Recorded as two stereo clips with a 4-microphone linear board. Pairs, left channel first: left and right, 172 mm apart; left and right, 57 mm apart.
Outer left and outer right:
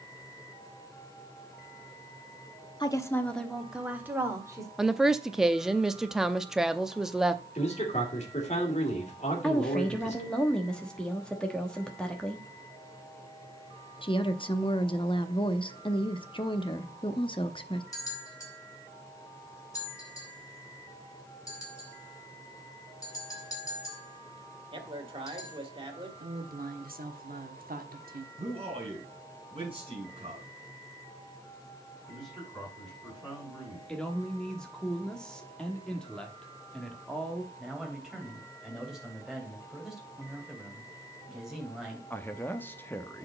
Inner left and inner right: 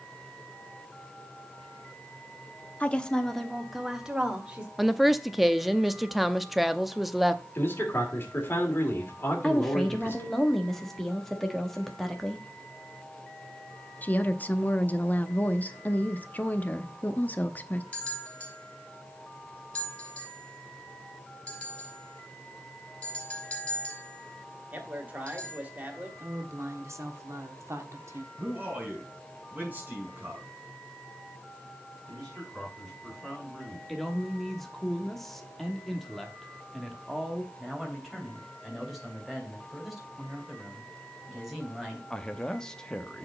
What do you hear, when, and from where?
2.8 s a woman speaking: 25° left (ahead or behind), 0.9 m; by 4.7 s 20° right (ahead or behind), 1.8 m
4.8 s a woman speaking: 5° right (ahead or behind), 0.6 m
7.5 s a man speaking: 40° left (ahead or behind), 2.5 m
9.4 s a woman speaking: 5° left (ahead or behind), 1.2 m
14.0 s a woman speaking: 30° left (ahead or behind), 0.7 m
17.9 s a bell: 20° left (ahead or behind), 3.5 m
24.7 s a man speaking: 30° right (ahead or behind), 2.0 m
26.2 s a woman speaking: 60° right (ahead or behind), 1.1 m
28.4 s a man speaking: 30° right (ahead or behind), 5 m
32.1 s a man speaking: centre (ahead or behind), 5.5 m
33.9 s a man speaking: 5° left (ahead or behind), 1.2 m
37.6 s a man speaking: 5° right (ahead or behind), 3 m
42.1 s a man speaking: 10° left (ahead or behind), 0.7 m